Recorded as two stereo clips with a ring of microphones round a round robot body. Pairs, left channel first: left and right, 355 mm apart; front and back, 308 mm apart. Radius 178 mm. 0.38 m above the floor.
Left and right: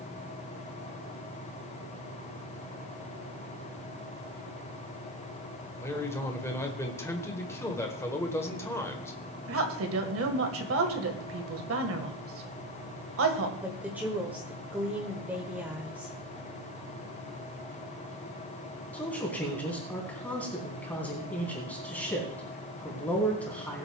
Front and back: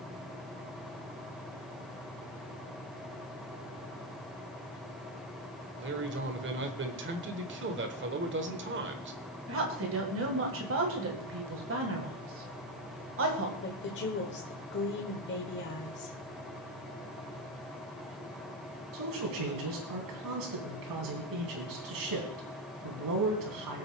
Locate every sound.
5.8 s a man speaking: 170° left, 1.3 m
9.5 s a woman speaking: 135° right, 1.8 m
13.6 s a woman speaking: 10° right, 1.2 m
18.9 s a man speaking: 175° left, 3 m